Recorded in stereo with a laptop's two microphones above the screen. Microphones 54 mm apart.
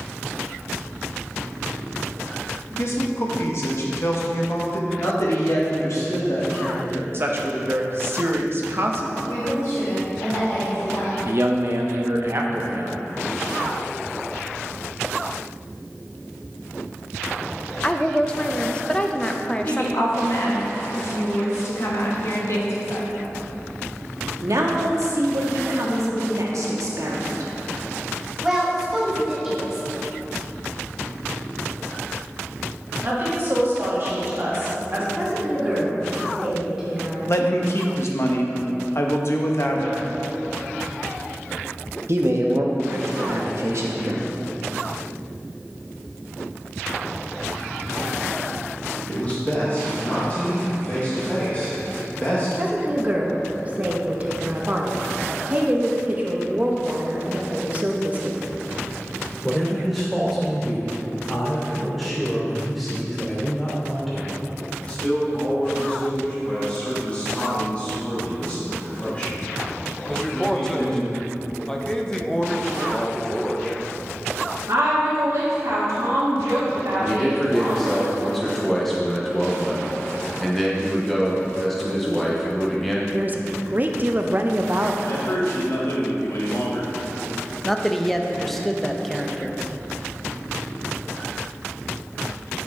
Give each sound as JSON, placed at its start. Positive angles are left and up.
{"t": 2.7, "sound": "a man speaking", "side_deg": 50, "distance_m": 1.2}
{"t": 5.0, "sound": "a man speaking", "side_deg": 70, "distance_m": 2.0}
{"t": 7.1, "sound": "a woman speaking", "side_deg": -50, "distance_m": 0.8}
{"t": 9.3, "sound": "a woman speaking", "side_deg": 60, "distance_m": 2.5}
{"t": 11.2, "sound": "a man speaking", "side_deg": -55, "distance_m": 0.9}
{"t": 17.8, "sound": "a woman speaking", "side_deg": 20, "distance_m": 0.7}
{"t": 19.7, "sound": "a woman speaking", "side_deg": 60, "distance_m": 1.4}
{"t": 24.4, "sound": "a woman speaking", "side_deg": -80, "distance_m": 1.5}
{"t": 28.4, "sound": "a woman speaking", "side_deg": -10, "distance_m": 1.7}
{"t": 33.0, "sound": "a woman speaking", "side_deg": -45, "distance_m": 1.7}
{"t": 35.2, "sound": "a woman speaking", "side_deg": -15, "distance_m": 2.5}
{"t": 37.3, "sound": "a man speaking", "side_deg": 55, "distance_m": 0.8}
{"t": 42.1, "sound": "a man speaking", "side_deg": -55, "distance_m": 1.3}
{"t": 49.1, "sound": "a man speaking", "side_deg": 30, "distance_m": 1.6}
{"t": 52.6, "sound": "a woman speaking", "side_deg": -25, "distance_m": 1.0}
{"t": 59.4, "sound": "a man speaking", "side_deg": 0, "distance_m": 3.0}
{"t": 64.9, "sound": "a man speaking", "side_deg": 20, "distance_m": 2.5}
{"t": 70.1, "sound": "a man speaking", "side_deg": 10, "distance_m": 0.6}
{"t": 74.7, "sound": "a woman speaking", "side_deg": -75, "distance_m": 1.5}
{"t": 77.0, "sound": "a man speaking", "side_deg": 5, "distance_m": 0.9}
{"t": 83.1, "sound": "a woman speaking", "side_deg": -35, "distance_m": 0.7}
{"t": 85.0, "sound": "a man speaking", "side_deg": 60, "distance_m": 1.4}
{"t": 87.6, "sound": "a man speaking", "side_deg": 5, "distance_m": 0.5}